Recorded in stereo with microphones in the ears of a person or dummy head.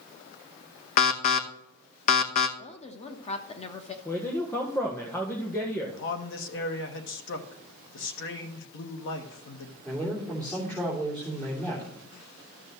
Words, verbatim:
Well, there's one prop that never fit. Where did you come from, and how did you get here? Upon this area had struck the strange blue light from the... They learned from some travelers whom they met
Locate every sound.
1.0 s an alarm: 40° left (ahead or behind), 0.8 m
2.6 s a woman speaking: 30° left (ahead or behind), 1.1 m
4.0 s a man speaking: 20° left (ahead or behind), 1.4 m
5.9 s a man speaking: 65° left (ahead or behind), 1.6 m
9.8 s a man speaking: 10° left (ahead or behind), 3 m